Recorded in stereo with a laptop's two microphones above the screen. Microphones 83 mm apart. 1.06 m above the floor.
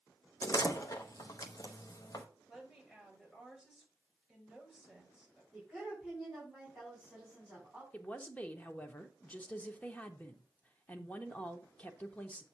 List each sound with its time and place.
0.4 s a door slam: 45° left (ahead or behind), 0.7 m
2.5 s a woman speaking: centre (ahead or behind), 5.5 m
5.5 s a woman speaking: centre (ahead or behind), 3.5 m
7.9 s a woman speaking: 20° left (ahead or behind), 1.0 m